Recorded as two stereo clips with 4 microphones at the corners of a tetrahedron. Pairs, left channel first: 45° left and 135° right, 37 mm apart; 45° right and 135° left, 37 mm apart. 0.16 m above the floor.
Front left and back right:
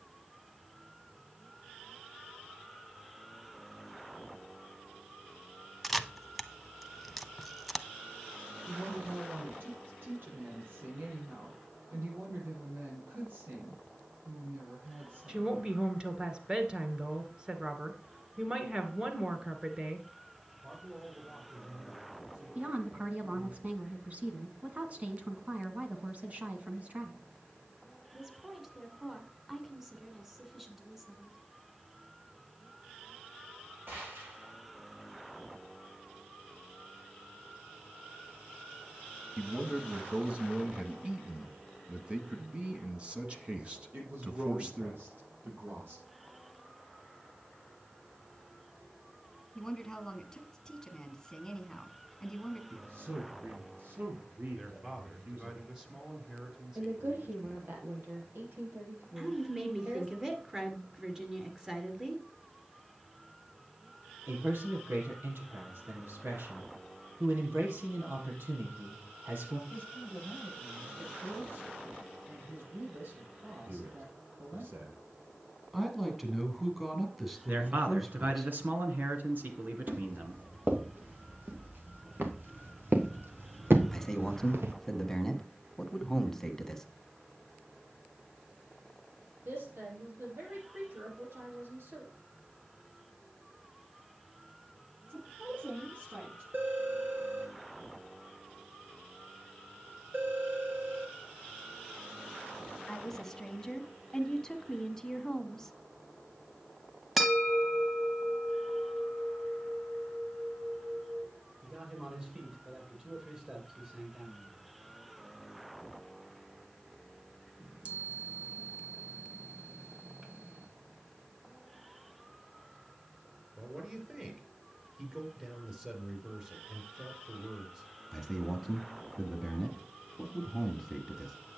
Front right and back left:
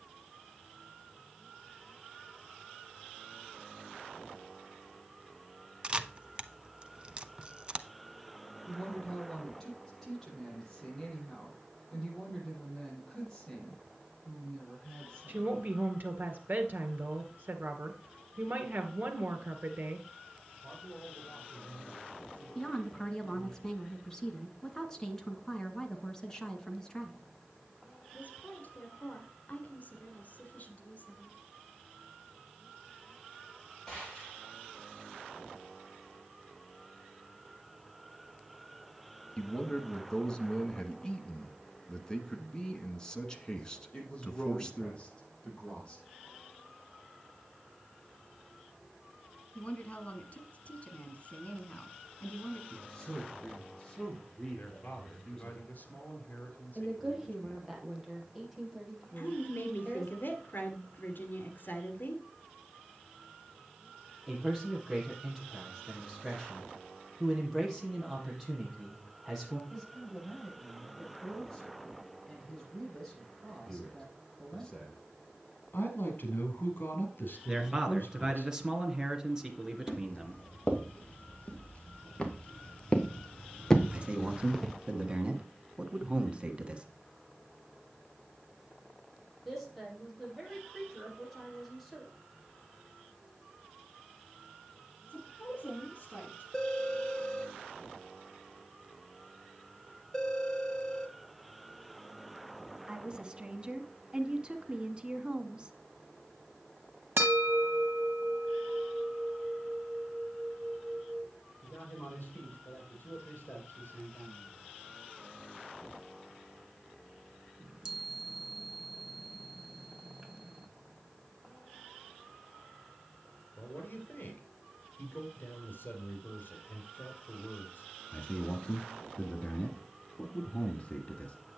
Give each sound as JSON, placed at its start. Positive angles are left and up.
{"t": 5.8, "sound": "a camera shutter", "azimuth_deg": 130, "distance_m": 0.7}
{"t": 8.7, "sound": "a woman speaking", "azimuth_deg": -120, "distance_m": 6.0}
{"t": 15.3, "sound": "a woman speaking", "azimuth_deg": 160, "distance_m": 2.0}
{"t": 20.6, "sound": "a man speaking", "azimuth_deg": -75, "distance_m": 4.5}
{"t": 22.6, "sound": "a woman speaking", "azimuth_deg": -110, "distance_m": 2.0}
{"t": 28.1, "sound": "a woman speaking", "azimuth_deg": -55, "distance_m": 2.5}
{"t": 33.9, "sound": "a gunshot", "azimuth_deg": -120, "distance_m": 8.0}
{"t": 39.4, "sound": "a man speaking", "azimuth_deg": -100, "distance_m": 1.7}
{"t": 43.9, "sound": "a man speaking", "azimuth_deg": -105, "distance_m": 5.5}
{"t": 49.5, "sound": "a woman speaking", "azimuth_deg": -25, "distance_m": 2.0}
{"t": 52.7, "sound": "a man speaking", "azimuth_deg": -120, "distance_m": 4.5}
{"t": 54.5, "sound": "a man speaking", "azimuth_deg": -70, "distance_m": 3.0}
{"t": 56.8, "sound": "a woman speaking", "azimuth_deg": -140, "distance_m": 5.0}
{"t": 59.2, "sound": "a woman speaking", "azimuth_deg": -65, "distance_m": 2.5}
{"t": 64.3, "sound": "a man speaking", "azimuth_deg": -140, "distance_m": 5.0}
{"t": 69.7, "sound": "a man speaking", "azimuth_deg": -125, "distance_m": 7.5}
{"t": 73.7, "sound": "a man speaking", "azimuth_deg": -120, "distance_m": 4.0}
{"t": 75.7, "sound": "a woman speaking", "azimuth_deg": -55, "distance_m": 3.5}
{"t": 77.5, "sound": "a man speaking", "azimuth_deg": -150, "distance_m": 2.0}
{"t": 79.9, "sound": "footsteps", "azimuth_deg": -95, "distance_m": 3.5}
{"t": 83.9, "sound": "a man speaking", "azimuth_deg": 110, "distance_m": 1.4}
{"t": 89.5, "sound": "a woman speaking", "azimuth_deg": -130, "distance_m": 6.0}
{"t": 95.1, "sound": "a woman speaking", "azimuth_deg": -95, "distance_m": 5.5}
{"t": 96.5, "sound": "a phone ringing", "azimuth_deg": -120, "distance_m": 1.9}
{"t": 102.9, "sound": "a woman speaking", "azimuth_deg": 105, "distance_m": 1.2}
{"t": 107.2, "sound": "a bell", "azimuth_deg": 140, "distance_m": 1.9}
{"t": 111.6, "sound": "a man speaking", "azimuth_deg": -70, "distance_m": 6.0}
{"t": 117.6, "sound": "a chime", "azimuth_deg": -165, "distance_m": 1.5}
{"t": 123.6, "sound": "a man speaking", "azimuth_deg": -65, "distance_m": 3.5}
{"t": 128.1, "sound": "a man speaking", "azimuth_deg": -45, "distance_m": 1.2}